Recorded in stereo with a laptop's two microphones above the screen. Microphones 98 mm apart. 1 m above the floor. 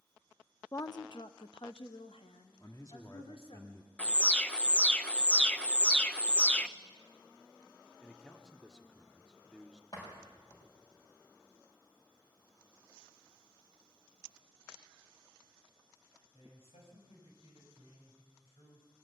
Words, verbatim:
Bonzi dropped her pudgy little hand. Uneasy lies extended. In accounts of this occurrence, news. They incessantly repeated to me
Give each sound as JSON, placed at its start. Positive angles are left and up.
{"t": 0.7, "sound": "a woman speaking", "side_deg": 30, "distance_m": 0.6}
{"t": 2.6, "sound": "a man speaking", "side_deg": 35, "distance_m": 1.7}
{"t": 4.0, "sound": "an alarm", "side_deg": 15, "distance_m": 0.6}
{"t": 8.0, "sound": "a man speaking", "side_deg": 5, "distance_m": 2.5}
{"t": 9.9, "sound": "a door slam", "side_deg": 45, "distance_m": 5.5}
{"t": 16.3, "sound": "a man speaking", "side_deg": 85, "distance_m": 7.5}